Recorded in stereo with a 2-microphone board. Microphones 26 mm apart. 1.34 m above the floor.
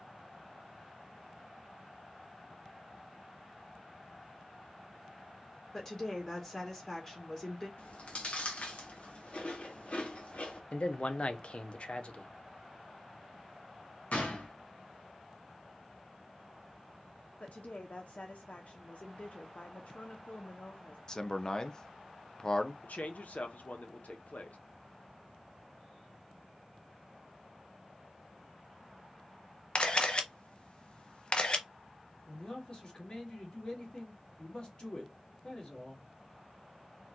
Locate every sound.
5.7 s a woman speaking: 20° left (ahead or behind), 1.9 m
7.8 s chewing: 55° left (ahead or behind), 1.1 m
10.7 s a man speaking: 45° left (ahead or behind), 0.7 m
14.1 s a gunshot: 75° left (ahead or behind), 1.7 m
17.4 s a woman speaking: 65° left (ahead or behind), 0.9 m
21.1 s a man speaking: 25° left (ahead or behind), 0.7 m
22.8 s a man speaking: 75° left (ahead or behind), 1.0 m
29.8 s a camera shutter: 40° left (ahead or behind), 0.8 m
32.3 s a man speaking: 40° left (ahead or behind), 2.5 m